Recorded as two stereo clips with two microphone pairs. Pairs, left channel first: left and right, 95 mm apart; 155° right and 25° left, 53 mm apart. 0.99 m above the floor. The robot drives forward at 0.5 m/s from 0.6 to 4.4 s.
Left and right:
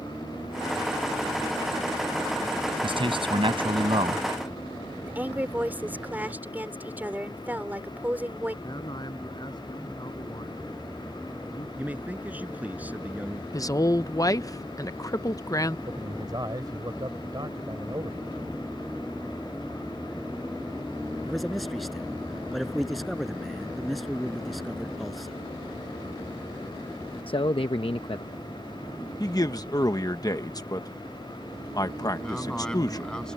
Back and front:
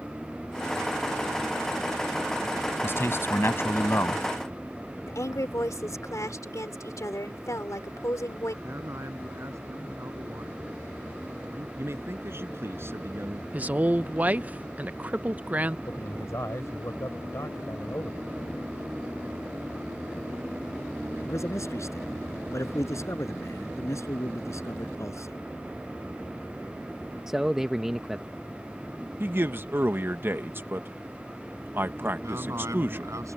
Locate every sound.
2.8 s a man speaking: 115° right; by 4.2 s 120° right
5.1 s a woman speaking: 160° right
8.6 s a man speaking: 50° left
11.8 s a man speaking: 15° right
13.5 s a woman speaking: 65° left
15.9 s a man speaking: 130° right
21.3 s a man speaking: straight behind
27.3 s a man speaking: 105° left
29.2 s a man speaking: 55° left
32.2 s a man speaking: 10° left